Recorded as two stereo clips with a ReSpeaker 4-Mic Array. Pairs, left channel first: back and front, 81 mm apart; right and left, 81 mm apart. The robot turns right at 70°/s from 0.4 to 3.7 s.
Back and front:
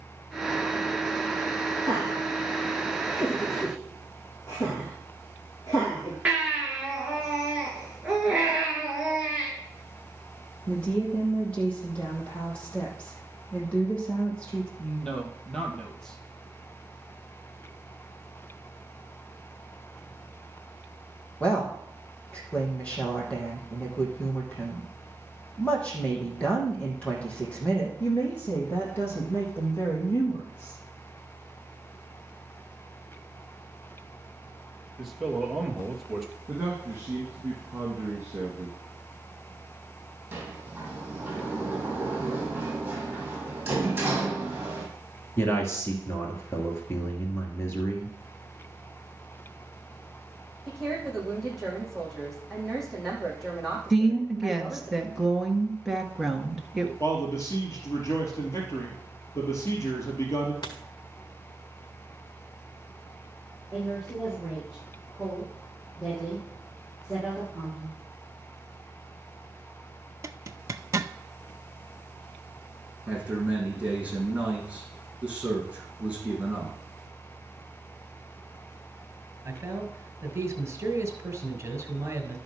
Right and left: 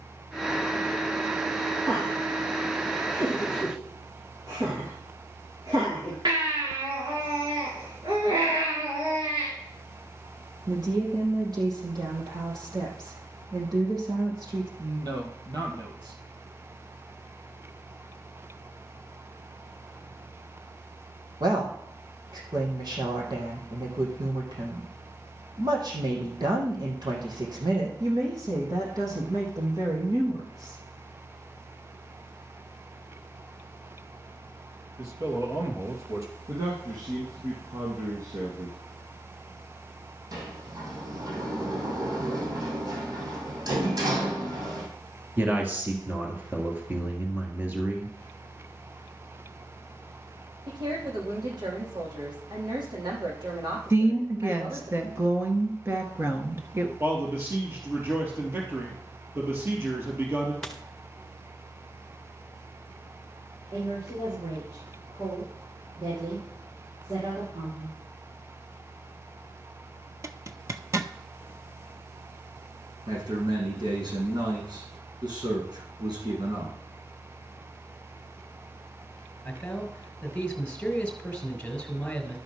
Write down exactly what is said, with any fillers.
Medea then led Jason down the palace steps and through the silent streets. No, not notes. Well, exclaimed Michel Ardan in a good-humored tone, much may be done in twenty-six minutes. You may say that doesn't make them very numerous. His fellow Umholtz was... The doctor seemed to be pondering sadly. Yet I seek not a fellow feeling in my misery. He cared for the wounded German soldiers and nursed a number of German officers. Seen against that glowing background, it... While the besieged rejoiced in victory, the besiegers had begun... A merciless rage, cold, deadly, set out upon him. After many days and nights, the search was given up. I found that these mysterious personages whom I had met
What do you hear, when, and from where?
1.9 s laughter: 10° right, 3.5 m; by 6.2 s 120° left, 3.5 m
6.2 s a baby crying: 75° left, 5.5 m
10.7 s a woman speaking: 110° left, 4 m
14.8 s a man speaking: 100° left, 2.5 m
21.4 s a woman speaking: 105° left, 3.5 m
28.0 s a woman speaking: 120° left, 4 m
35.0 s a man speaking: 85° left, 2 m
36.5 s a man speaking: 60° left, 3 m
40.3 s a sliding door: 65° left, 3 m
45.4 s a man speaking: 145° left, 2 m
50.7 s a woman speaking: 95° left, 4.5 m
53.9 s a woman speaking: 80° left, 1.5 m
57.0 s a man speaking: 145° left, 3 m
60.6 s a dropped coin: 175° right, 1.7 m
63.7 s a woman speaking: 90° left, 7 m
70.2 s a zipper: 45° left, 0.5 m
73.1 s a man speaking: 75° left, 5 m
79.5 s a man speaking: 20° right, 1.8 m